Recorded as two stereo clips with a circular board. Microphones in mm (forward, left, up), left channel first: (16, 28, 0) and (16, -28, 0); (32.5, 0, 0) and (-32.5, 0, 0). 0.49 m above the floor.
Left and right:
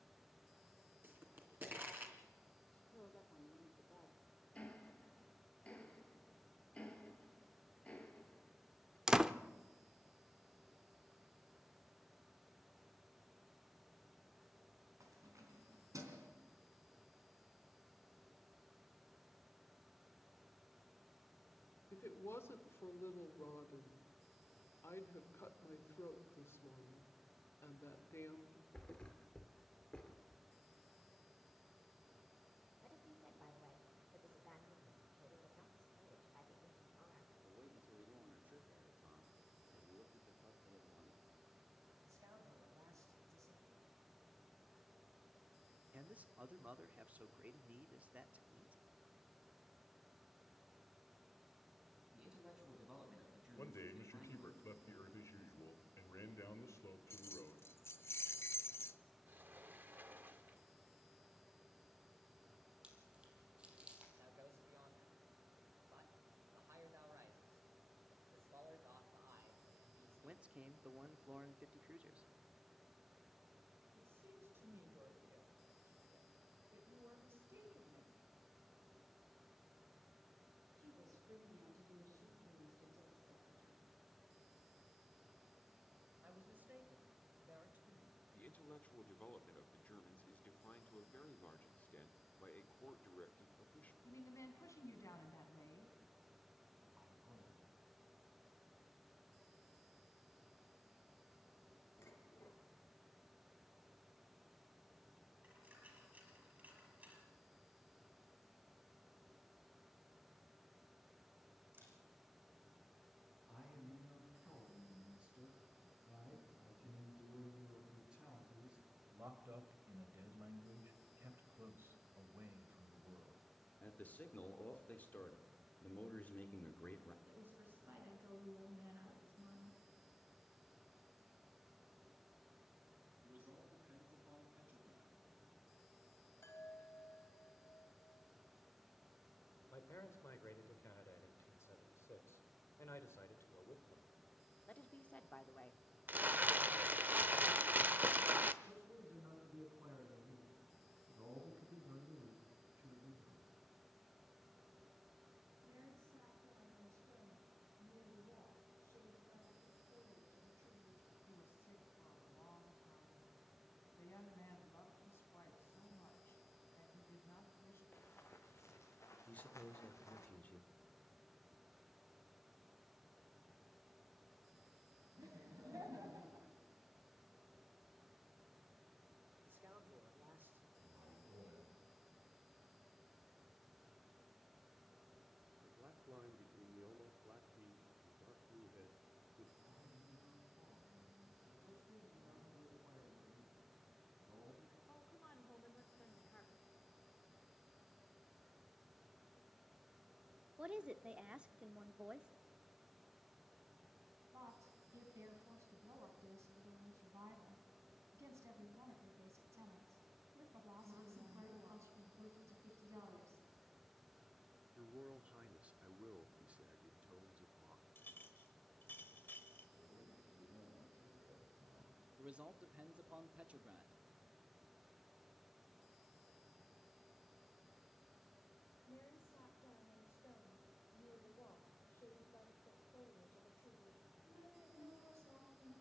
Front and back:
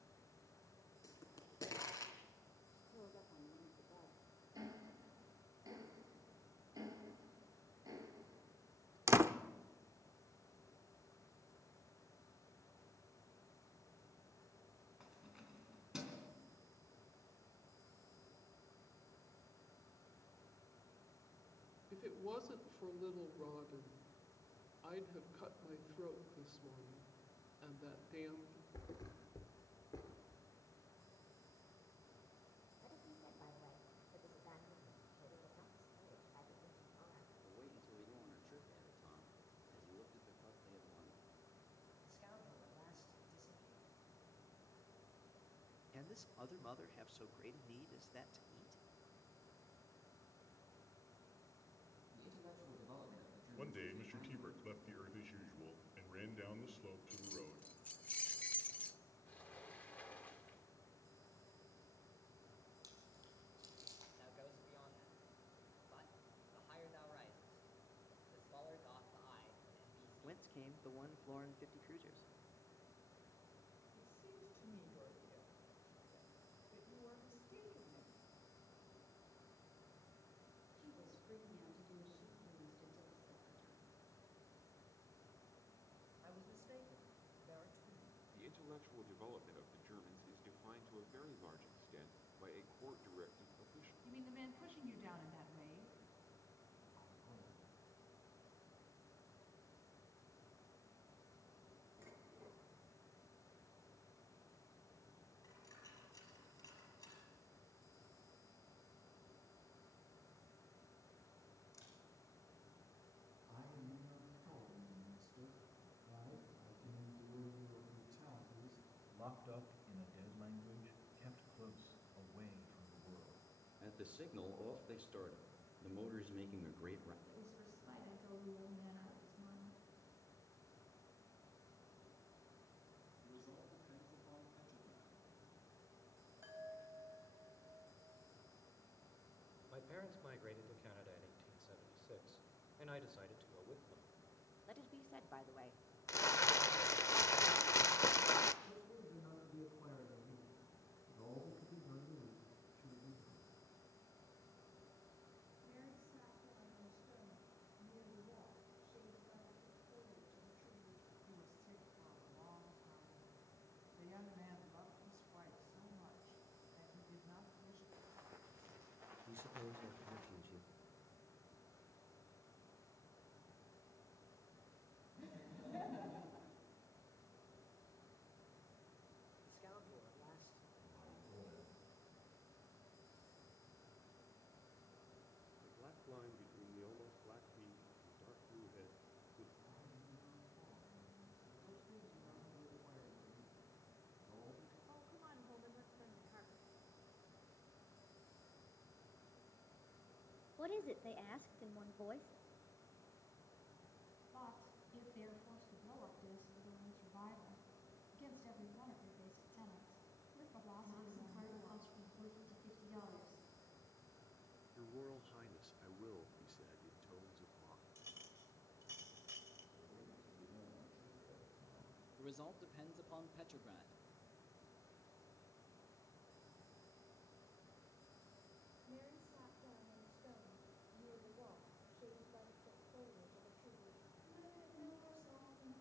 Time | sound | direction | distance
1.0 | a pop | 35° right | 3 m
2.7 | a woman speaking | 20° left | 1.3 m
4.5 | ticking | 160° left | 2 m
9.1 | a door slam | 165° right | 0.6 m
15.0 | keys jangling | 100° right | 3.5 m
21.9 | a woman speaking | 105° left | 1.8 m
28.7 | a thud | 20° left | 2.5 m
32.8 | a woman speaking | 15° right | 2.0 m
37.4 | a man speaking | 85° right | 1.5 m
42.0 | a man speaking | 85° right | 4 m
45.9 | a man speaking | 85° right | 0.8 m
52.1 | a man speaking | 165° right | 3 m
53.6 | a man speaking | 85° left | 1.8 m
57.1 | keys jangling | 65° left | 0.7 m
59.3 | a sliding door | 55° right | 1.0 m
62.8 | chewing | 160° right | 4 m
64.2 | a man speaking | 70° right | 2.5 m
70.2 | a man speaking | 40° right | 0.8 m
73.9 | a woman speaking | 50° right | 2.5 m
80.8 | a woman speaking | 85° right | 8.5 m
86.2 | a woman speaking | 145° right | 2 m
88.3 | a man speaking | 135° left | 1.0 m
94.0 | a woman speaking | 115° left | 4 m
96.8 | a man speaking | 15° right | 4 m
102.0 | dishes clattering | 130° left | 4 m
105.4 | a dropped coin | 30° right | 5.5 m
111.7 | a camera shutter | 40° right | 8 m
113.5 | a man speaking | 165° right | 6 m
119.1 | a man speaking | 130° right | 2 m
123.8 | a man speaking | 125° left | 1.3 m
127.2 | a woman speaking | 140° right | 7 m
133.2 | a man speaking | 40° right | 5.5 m
136.4 | a chime | 130° left | 2.5 m
139.7 | a man speaking | 100° left | 2 m
144.7 | a woman speaking | 50° left | 1.0 m
146.1 | crumpling | 35° right | 0.7 m
148.6 | a man speaking | 45° right | 4 m
155.6 | a woman speaking | 120° right | 6.5 m
161.3 | a woman speaking | 140° left | 4.5 m
167.9 | running footsteps | 145° left | 2.5 m
169.3 | a man speaking | 140° left | 1.2 m
175.2 | laughter | 85° right | 3.5 m
179.4 | a man speaking | 55° right | 1.7 m
180.8 | a man speaking | 65° right | 6 m
185.6 | a man speaking | 100° right | 1.3 m
189.6 | a man speaking | 55° right | 9.5 m
191.6 | a man speaking | 115° right | 4.5 m
194.9 | a woman speaking | 155° left | 1.1 m
200.6 | a woman speaking | 40° right | 0.8 m
204.3 | a woman speaking | 60° right | 3.5 m
210.8 | a woman speaking | 115° right | 4 m
214.8 | a man speaking | 110° right | 0.7 m
217.9 | a clink | 140° left | 1.5 m
219.8 | a man speaking | 115° right | 8.5 m
222.2 | a man speaking | 75° right | 0.8 m
228.9 | a woman speaking | 130° left | 1.6 m
234.2 | a woman speaking | 120° right | 8 m